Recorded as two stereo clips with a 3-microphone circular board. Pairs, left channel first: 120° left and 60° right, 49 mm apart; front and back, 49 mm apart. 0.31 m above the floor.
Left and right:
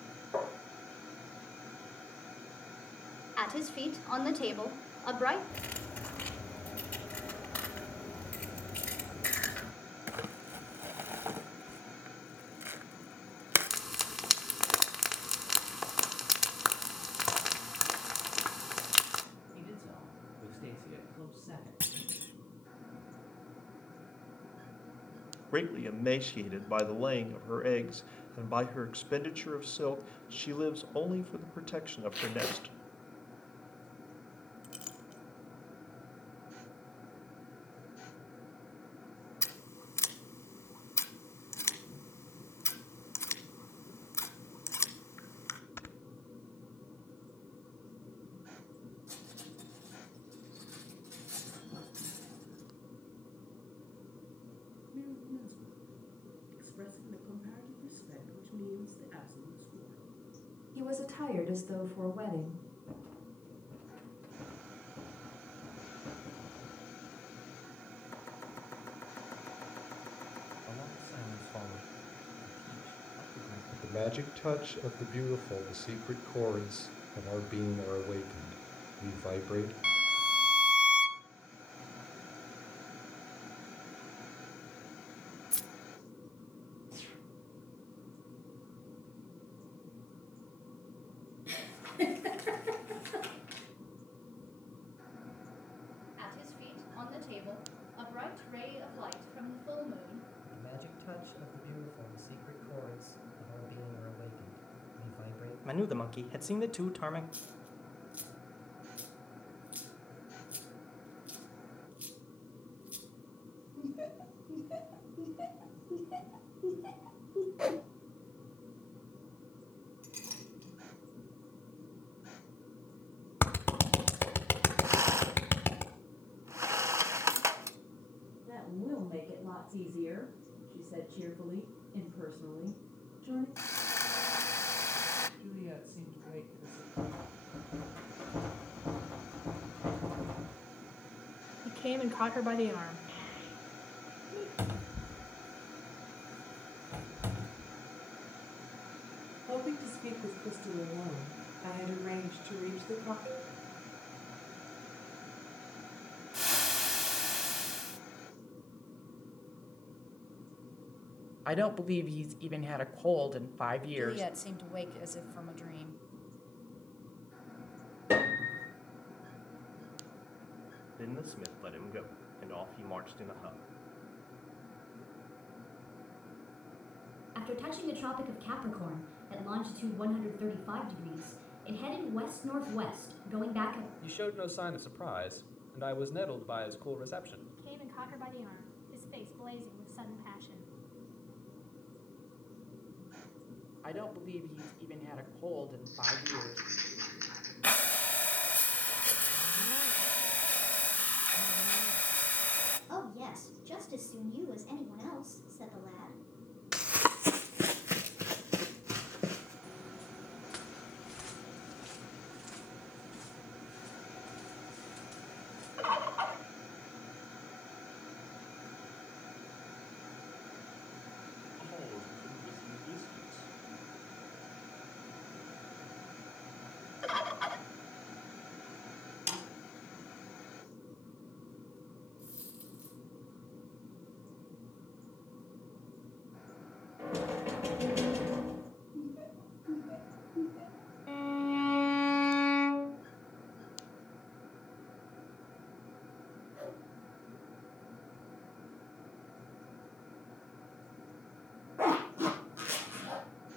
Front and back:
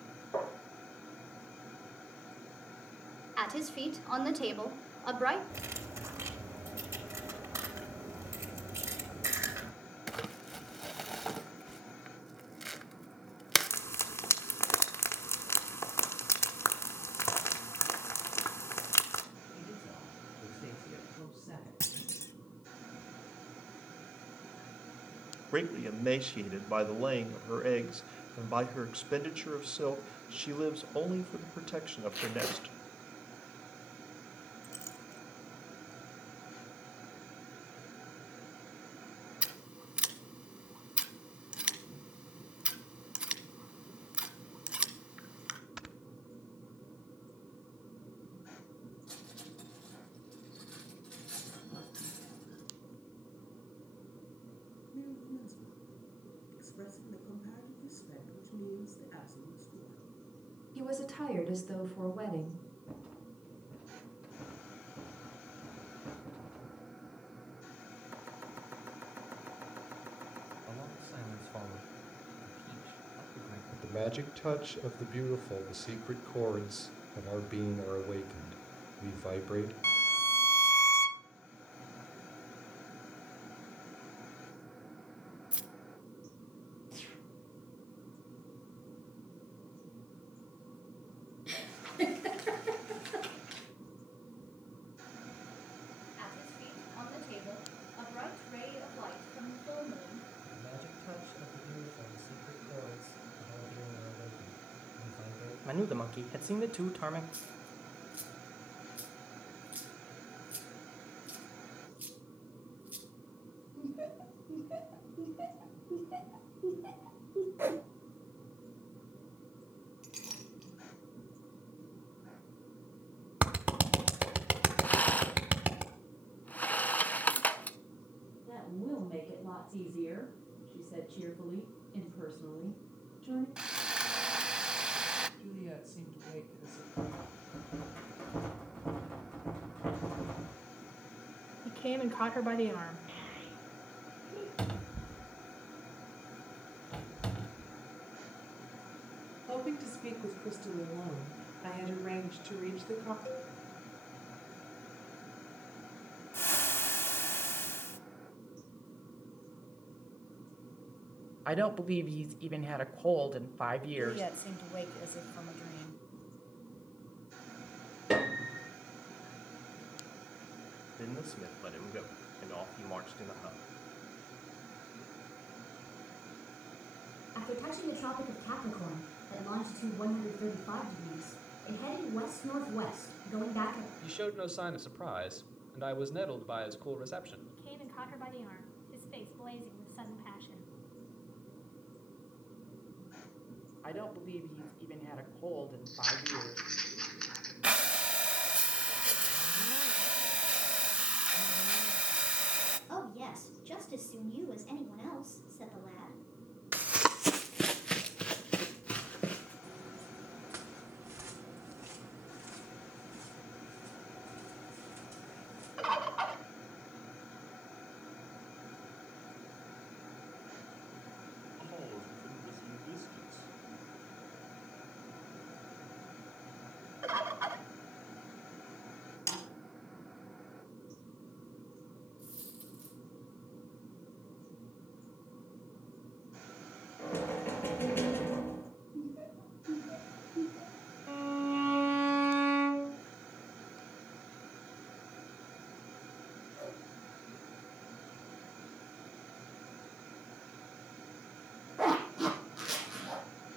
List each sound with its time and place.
0.3 s tapping: 30° right, 7 m
3.4 s a woman speaking: 80° left, 1.4 m
5.5 s cutlery clinking: 175° right, 3 m
10.1 s crumpling: 85° right, 0.6 m
13.7 s frying: 25° left, 1.0 m
19.5 s a man speaking: 105° right, 5 m
21.8 s a clunk: 15° right, 0.6 m
25.5 s a man speaking: 135° left, 0.9 m
32.1 s tape being pulled: 130° right, 4 m
34.6 s a clink: 10° left, 1.8 m
39.4 s scissors: 115° left, 1.2 m
45.8 s snoring: 105° left, 0.7 m
49.1 s cutlery clinking: 75° right, 8.5 m
54.9 s a woman speaking: 5° right, 5 m
60.8 s a woman speaking: 90° right, 4.5 m
62.9 s a rattle: 115° right, 3.5 m
68.1 s chopping: 140° left, 2 m
70.7 s a man speaking: 145° left, 1.9 m
73.7 s a man speaking: 75° left, 1.3 m
79.8 s a violin: straight ahead, 0.6 m
85.5 s keys jangling: 170° right, 0.6 m
86.9 s a gunshot: 85° right, 6 m
91.5 s a giggle: 100° right, 5.5 m
96.2 s a woman speaking: 65° right, 7.5 m
100.4 s a man speaking: 160° left, 3 m
105.7 s a man speaking: 170° right, 0.9 m
107.3 s a dropped coin: 120° right, 1.6 m
113.8 s laughter: 175° left, 1.0 m
117.6 s a whoosh: 135° right, 0.8 m
120.0 s a clink: 100° right, 4.5 m
123.4 s a clap: 140° left, 1.4 m
124.8 s a rattle: 55° right, 0.5 m
128.5 s a woman speaking: 85° right, 7.5 m
133.6 s sawing: 110° left, 0.5 m
135.4 s a woman speaking: 95° right, 1.9 m
137.0 s a rattle: 75° right, 7.5 m
141.7 s a woman speaking: 5° right, 1.2 m
143.1 s a child speaking: 110° right, 8 m
144.6 s a cupboard door: 65° right, 0.9 m
149.5 s a woman speaking: 100° right, 6 m
153.2 s a cowbell: 25° right, 0.7 m
156.3 s frying: 20° left, 1.0 m
161.4 s a woman speaking: 130° right, 1.0 m
164.0 s a woman speaking: 40° left, 1.2 m
168.1 s a piano: 100° right, 5 m
171.0 s a man speaking: 55° right, 1.4 m
177.3 s a woman speaking: 5° right, 3 m
184.0 s a man speaking: 120° left, 1.2 m
187.5 s a woman speaking: 55° right, 2 m
193.8 s a woman speaking: 30° left, 1.1 m
195.9 s scissors: 75° right, 2 m
197.6 s breathing: 130° left, 0.7 m
202.9 s a woman speaking: 75° right, 6 m
206.7 s running footsteps: 135° right, 0.7 m; by 209.5 s 65° right, 3 m
209.6 s footsteps: 150° right, 1.6 m; by 215.7 s 140° right, 5 m
215.8 s a bird: 95° right, 1.6 m
221.6 s a man speaking: 175° left, 2.5 m
227.0 s a bird: 150° right, 1.0 m
229.3 s a snare drum: 20° right, 3.5 m
232.2 s a dropped coin: 125° right, 7.5 m
237.0 s knocking: 45° right, 4.5 m
238.9 s laughter: 135° right, 2.5 m
241.1 s a violin: 170° right, 2.0 m
246.6 s a whoosh: straight ahead, 3.5 m
251.8 s a zipper: 95° right, 4.5 m